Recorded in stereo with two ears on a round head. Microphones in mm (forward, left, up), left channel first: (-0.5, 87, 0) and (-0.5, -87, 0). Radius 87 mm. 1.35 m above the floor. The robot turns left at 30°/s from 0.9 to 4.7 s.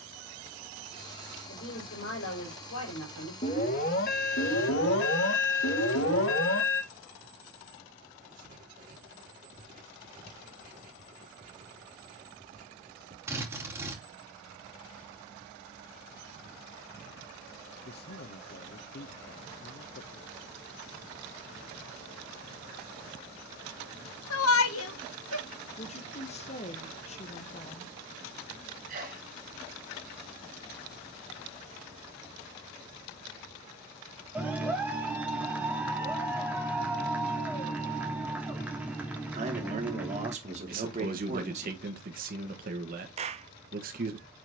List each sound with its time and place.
1.5 s a woman speaking: 130° left, 4.5 m; by 3.3 s 75° left, 4.5 m
3.4 s an alarm: 145° left, 2 m; by 6.8 s 110° left, 2 m
8.2 s writing: 40° right (ahead or behind), 3.5 m
13.3 s a drill: 15° right (ahead or behind), 4 m
17.8 s a man speaking: 50° left (ahead or behind), 0.5 m
24.3 s a shout: 80° left, 1.6 m
25.8 s a woman speaking: 35° left (ahead or behind), 1.3 m
28.9 s a sneeze: 40° right (ahead or behind), 4.5 m
34.4 s a clap: 10° right (ahead or behind), 3 m
39.3 s a man speaking: 35° right (ahead or behind), 3 m
40.7 s a man speaking: 45° right (ahead or behind), 1.6 m
43.2 s a clap: 35° right (ahead or behind), 0.7 m